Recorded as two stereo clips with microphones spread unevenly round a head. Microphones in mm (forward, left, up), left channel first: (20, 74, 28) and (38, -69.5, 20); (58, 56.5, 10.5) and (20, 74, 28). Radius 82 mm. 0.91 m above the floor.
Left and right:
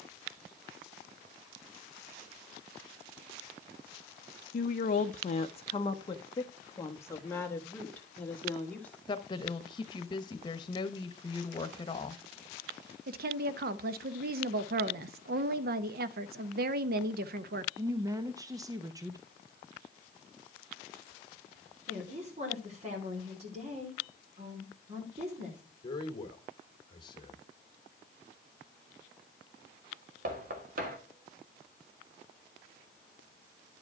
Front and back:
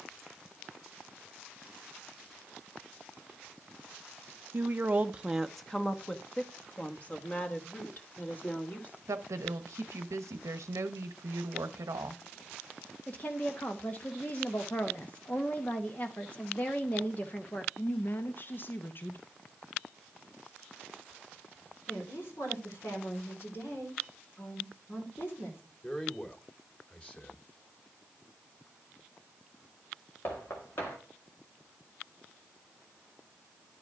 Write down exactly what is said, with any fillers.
Two-year-old plants come up with thick clumps of matted root that is now useless. Except that it will keep you busy. There's no need for you to work at all. It can be accomplished with reasonable thoroughness, only by the efforts of very many different workers. Can you manage to see Richard? There is one of the family here today, um, on business. Very well, I said.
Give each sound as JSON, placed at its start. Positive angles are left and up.
{"t": 4.5, "sound": "a woman speaking", "azimuth_deg": 110, "distance_m": 0.5}
{"t": 9.1, "sound": "a woman speaking", "azimuth_deg": 160, "distance_m": 0.9}
{"t": 13.1, "sound": "a woman speaking", "azimuth_deg": -80, "distance_m": 0.7}
{"t": 17.8, "sound": "a woman speaking", "azimuth_deg": -20, "distance_m": 0.7}
{"t": 21.9, "sound": "a woman speaking", "azimuth_deg": -45, "distance_m": 3.5}
{"t": 25.8, "sound": "a man speaking", "azimuth_deg": 35, "distance_m": 2.0}
{"t": 30.2, "sound": "knocking", "azimuth_deg": -60, "distance_m": 1.6}